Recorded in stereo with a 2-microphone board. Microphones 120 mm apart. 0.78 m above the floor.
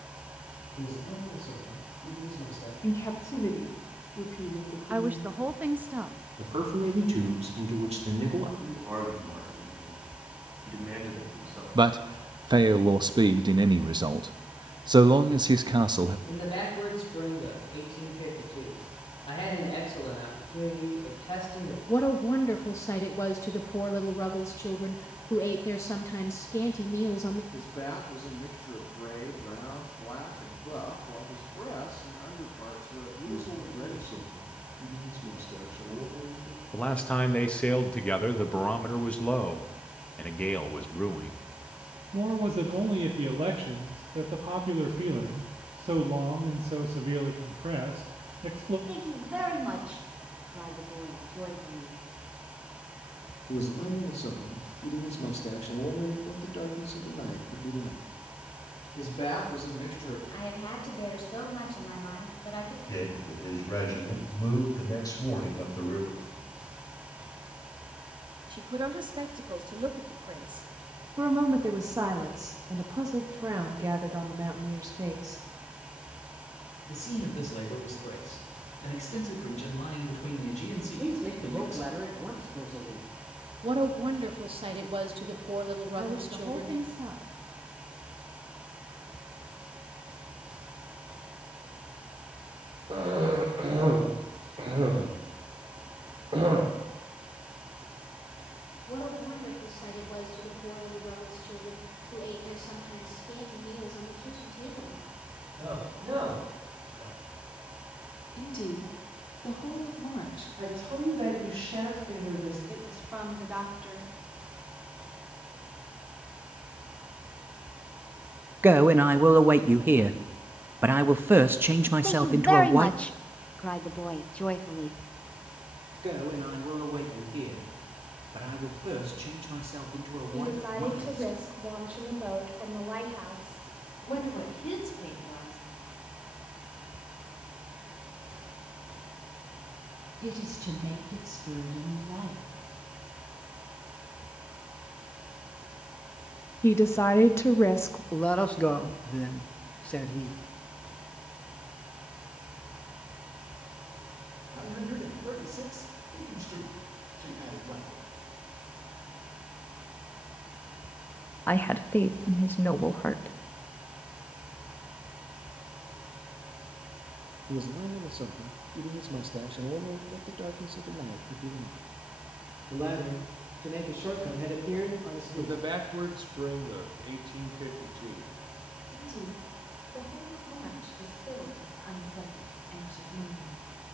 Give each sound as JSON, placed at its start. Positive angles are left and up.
{"t": 0.8, "sound": "a man speaking", "side_deg": 80, "distance_m": 4.0}
{"t": 2.8, "sound": "a woman speaking", "side_deg": 25, "distance_m": 2.0}
{"t": 4.9, "sound": "a woman speaking", "side_deg": -15, "distance_m": 0.6}
{"t": 6.4, "sound": "a man speaking", "side_deg": -60, "distance_m": 1.9}
{"t": 8.6, "sound": "a man speaking", "side_deg": -15, "distance_m": 6.5}
{"t": 11.8, "sound": "a man speaking", "side_deg": -40, "distance_m": 0.5}
{"t": 16.3, "sound": "a man speaking", "side_deg": 55, "distance_m": 4.0}
{"t": 21.9, "sound": "a woman speaking", "side_deg": 25, "distance_m": 0.6}
{"t": 27.5, "sound": "a man speaking", "side_deg": 30, "distance_m": 1.4}
{"t": 33.2, "sound": "a man speaking", "side_deg": -20, "distance_m": 2.0}
{"t": 36.7, "sound": "a man speaking", "side_deg": 10, "distance_m": 0.8}
{"t": 42.1, "sound": "a man speaking", "side_deg": -55, "distance_m": 1.0}
{"t": 48.9, "sound": "a woman speaking", "side_deg": -15, "distance_m": 2.5}
{"t": 53.5, "sound": "a man speaking", "side_deg": 60, "distance_m": 2.0}
{"t": 59.0, "sound": "a man speaking", "side_deg": 60, "distance_m": 4.5}
{"t": 60.3, "sound": "a woman speaking", "side_deg": 45, "distance_m": 3.5}
{"t": 62.9, "sound": "a man speaking", "side_deg": 35, "distance_m": 4.0}
{"t": 68.5, "sound": "a man speaking", "side_deg": -40, "distance_m": 1.2}
{"t": 71.2, "sound": "a woman speaking", "side_deg": -30, "distance_m": 1.0}
{"t": 76.9, "sound": "a man speaking", "side_deg": 85, "distance_m": 7.5}
{"t": 81.0, "sound": "a woman speaking", "side_deg": -10, "distance_m": 2.0}
{"t": 83.6, "sound": "a woman speaking", "side_deg": -50, "distance_m": 1.2}
{"t": 86.0, "sound": "a woman speaking", "side_deg": -40, "distance_m": 1.1}
{"t": 92.9, "sound": "a cough", "side_deg": -50, "distance_m": 1.7}
{"t": 98.9, "sound": "a woman speaking", "side_deg": 40, "distance_m": 3.0}
{"t": 105.6, "sound": "a man speaking", "side_deg": -40, "distance_m": 6.0}
{"t": 108.4, "sound": "a woman speaking", "side_deg": 45, "distance_m": 2.0}
{"t": 110.6, "sound": "a woman speaking", "side_deg": -55, "distance_m": 5.5}
{"t": 112.7, "sound": "a woman speaking", "side_deg": -10, "distance_m": 2.0}
{"t": 118.6, "sound": "a man speaking", "side_deg": -20, "distance_m": 0.5}
{"t": 122.0, "sound": "a woman speaking", "side_deg": 10, "distance_m": 0.6}
{"t": 126.0, "sound": "a man speaking", "side_deg": -55, "distance_m": 2.0}
{"t": 130.3, "sound": "a woman speaking", "side_deg": -10, "distance_m": 3.0}
{"t": 134.0, "sound": "a woman speaking", "side_deg": 65, "distance_m": 5.0}
{"t": 140.2, "sound": "a woman speaking", "side_deg": -30, "distance_m": 1.3}
{"t": 146.6, "sound": "a woman speaking", "side_deg": 20, "distance_m": 0.6}
{"t": 148.1, "sound": "a man speaking", "side_deg": 10, "distance_m": 0.7}
{"t": 154.5, "sound": "a man speaking", "side_deg": -30, "distance_m": 3.0}
{"t": 161.5, "sound": "a woman speaking", "side_deg": 15, "distance_m": 0.6}
{"t": 167.5, "sound": "a man speaking", "side_deg": -50, "distance_m": 0.8}
{"t": 172.7, "sound": "a man speaking", "side_deg": -20, "distance_m": 1.9}
{"t": 175.3, "sound": "a man speaking", "side_deg": -40, "distance_m": 1.2}
{"t": 178.9, "sound": "a woman speaking", "side_deg": 20, "distance_m": 2.5}